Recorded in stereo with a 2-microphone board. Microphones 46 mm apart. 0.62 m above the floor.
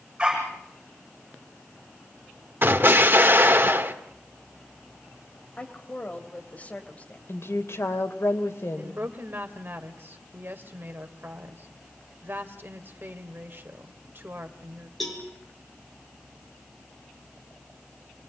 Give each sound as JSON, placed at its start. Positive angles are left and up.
{"t": 0.2, "sound": "a dog barking", "side_deg": -20, "distance_m": 9.0}
{"t": 2.6, "sound": "an explosion", "side_deg": -50, "distance_m": 1.9}
{"t": 5.6, "sound": "a woman speaking", "side_deg": 30, "distance_m": 3.5}
{"t": 7.3, "sound": "a woman speaking", "side_deg": 65, "distance_m": 3.0}
{"t": 8.8, "sound": "a woman speaking", "side_deg": -50, "distance_m": 2.5}
{"t": 15.0, "sound": "a cowbell", "side_deg": 0, "distance_m": 5.5}